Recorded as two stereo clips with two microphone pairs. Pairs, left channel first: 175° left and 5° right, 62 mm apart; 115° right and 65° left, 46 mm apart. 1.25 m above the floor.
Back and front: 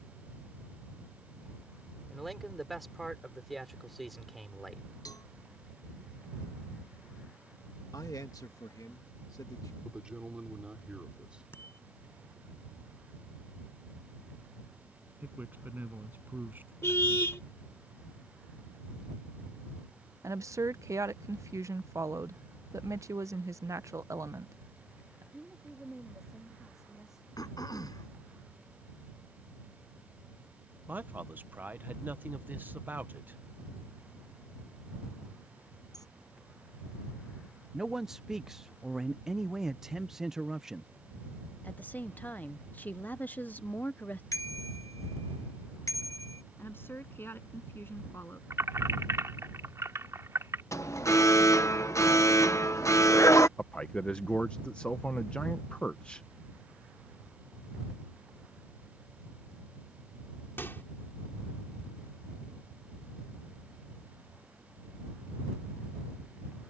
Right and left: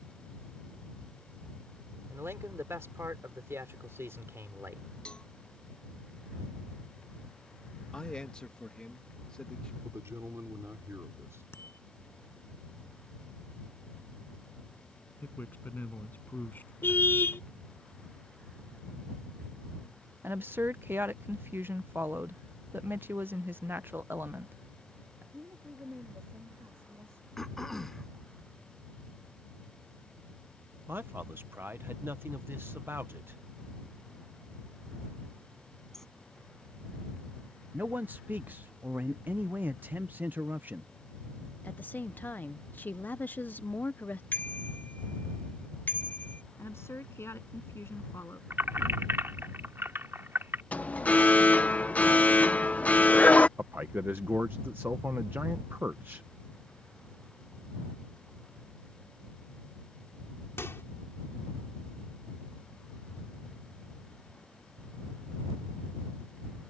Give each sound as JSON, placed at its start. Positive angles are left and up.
{"t": 2.1, "sound": "a man speaking", "azimuth_deg": 85}
{"t": 5.0, "sound": "a cowbell", "azimuth_deg": 180}
{"t": 7.9, "sound": "a man speaking", "azimuth_deg": 175}
{"t": 9.8, "sound": "a man speaking", "azimuth_deg": 65}
{"t": 11.5, "sound": "a bicycle bell", "azimuth_deg": -135}
{"t": 15.2, "sound": "a man speaking", "azimuth_deg": -70}
{"t": 16.8, "sound": "a car horn", "azimuth_deg": -145}
{"t": 20.2, "sound": "a woman speaking", "azimuth_deg": 30}
{"t": 25.3, "sound": "a woman speaking", "azimuth_deg": 80}
{"t": 27.4, "sound": "throat clearing", "azimuth_deg": 165}
{"t": 30.9, "sound": "a man speaking", "azimuth_deg": 50}
{"t": 35.9, "sound": "a bird", "azimuth_deg": 165}
{"t": 37.7, "sound": "a man speaking", "azimuth_deg": 70}
{"t": 41.6, "sound": "a woman speaking", "azimuth_deg": -135}
{"t": 44.3, "sound": "a bicycle bell", "azimuth_deg": -160}
{"t": 46.6, "sound": "a woman speaking", "azimuth_deg": -135}
{"t": 48.5, "sound": "keys jangling", "azimuth_deg": 35}
{"t": 50.7, "sound": "an alarm", "azimuth_deg": -165}
{"t": 53.6, "sound": "a man speaking", "azimuth_deg": 100}
{"t": 60.6, "sound": "a microwave", "azimuth_deg": -135}